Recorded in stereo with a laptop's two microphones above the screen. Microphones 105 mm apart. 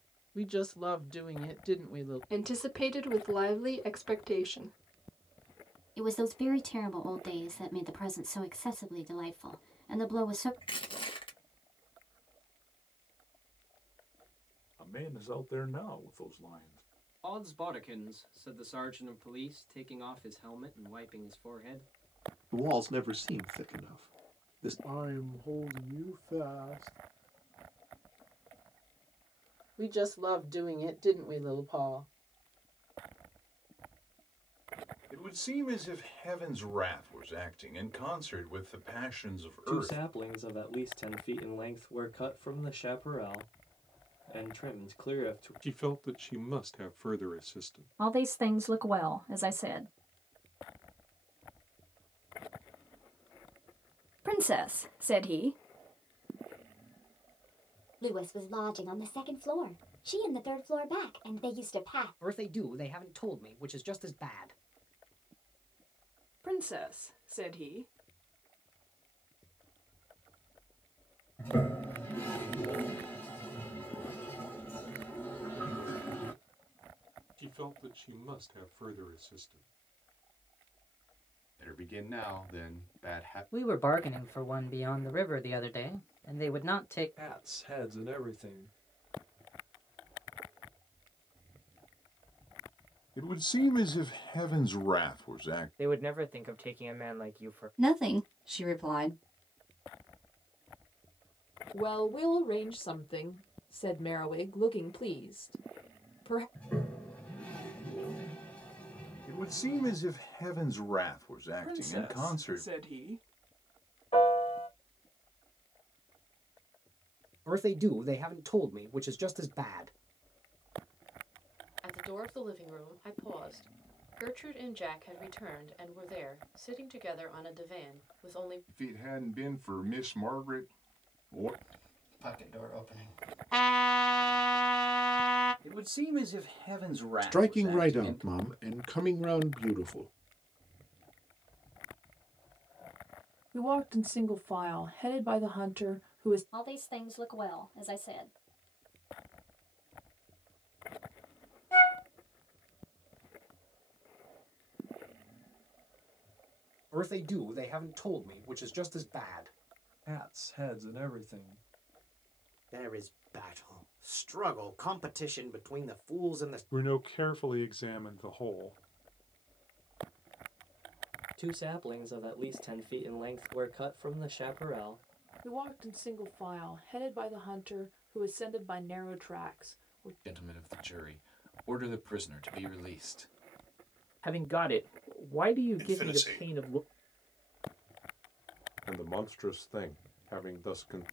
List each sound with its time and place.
0.3 s a woman speaking: 5° left (ahead or behind), 0.6 m
2.3 s a woman speaking: 5° left (ahead or behind), 1.7 m
6.0 s a woman speaking: 5° left (ahead or behind), 1.8 m
10.6 s crushing: 55° left (ahead or behind), 1.0 m
14.8 s a man speaking: 25° left (ahead or behind), 1.0 m
17.2 s a man speaking: 5° right (ahead or behind), 1.6 m
22.5 s a man speaking: 70° right (ahead or behind), 1.0 m
24.8 s a man speaking: 30° right (ahead or behind), 0.9 m
29.8 s a woman speaking: 35° right (ahead or behind), 1.2 m
35.1 s a man speaking: 5° left (ahead or behind), 1.5 m
39.7 s a man speaking: 55° left (ahead or behind), 1.0 m
45.6 s a man speaking: 5° left (ahead or behind), 0.8 m
48.0 s a woman speaking: 25° right (ahead or behind), 0.8 m
54.2 s a woman speaking: 15° right (ahead or behind), 0.5 m
58.0 s a woman speaking: 45° left (ahead or behind), 1.2 m
62.2 s a man speaking: 10° left (ahead or behind), 0.8 m
66.4 s a woman speaking: 15° right (ahead or behind), 0.7 m
71.4 s a toilet flushing: 20° left (ahead or behind), 0.7 m
77.4 s a man speaking: 55° right (ahead or behind), 1.4 m
81.6 s a man speaking: 15° left (ahead or behind), 1.6 m
83.5 s a man speaking: 25° left (ahead or behind), 0.5 m
87.2 s a man speaking: 5° right (ahead or behind), 0.9 m
93.2 s a man speaking: 45° left (ahead or behind), 0.5 m
95.8 s a man speaking: 15° right (ahead or behind), 0.7 m
97.8 s a woman speaking: 5° right (ahead or behind), 1.0 m
101.7 s a woman speaking: 60° left (ahead or behind), 0.7 m
106.5 s a toilet flushing: 10° left (ahead or behind), 0.8 m
109.3 s a man speaking: 35° left (ahead or behind), 0.9 m
111.6 s a woman speaking: 55° right (ahead or behind), 1.4 m
114.1 s a piano: 65° left (ahead or behind), 1.3 m
117.5 s a man speaking: 30° right (ahead or behind), 0.6 m
121.8 s a woman speaking: 5° left (ahead or behind), 1.6 m
128.7 s a man speaking: 5° right (ahead or behind), 1.6 m
131.6 s a sliding door: 10° left (ahead or behind), 1.5 m
133.5 s a trumpet: 5° left (ahead or behind), 1.8 m
135.6 s a man speaking: 55° right (ahead or behind), 1.4 m
137.2 s a man speaking: 5° left (ahead or behind), 1.0 m
143.5 s a woman speaking: 20° right (ahead or behind), 1.1 m
146.5 s a woman speaking: 55° left (ahead or behind), 1.5 m
151.7 s a flute: 20° left (ahead or behind), 0.8 m
156.9 s a man speaking: 30° right (ahead or behind), 0.9 m
160.1 s a man speaking: 30° right (ahead or behind), 1.2 m
162.7 s a man speaking: 25° right (ahead or behind), 0.6 m
166.7 s a man speaking: 55° left (ahead or behind), 0.5 m
171.4 s a man speaking: 50° right (ahead or behind), 0.8 m
175.4 s a woman speaking: 15° right (ahead or behind), 0.8 m
180.2 s a man speaking: centre (ahead or behind), 1.6 m
184.2 s a man speaking: 20° left (ahead or behind), 0.9 m
185.8 s a man speaking: 35° right (ahead or behind), 1.1 m
188.9 s a man speaking: 35° left (ahead or behind), 0.6 m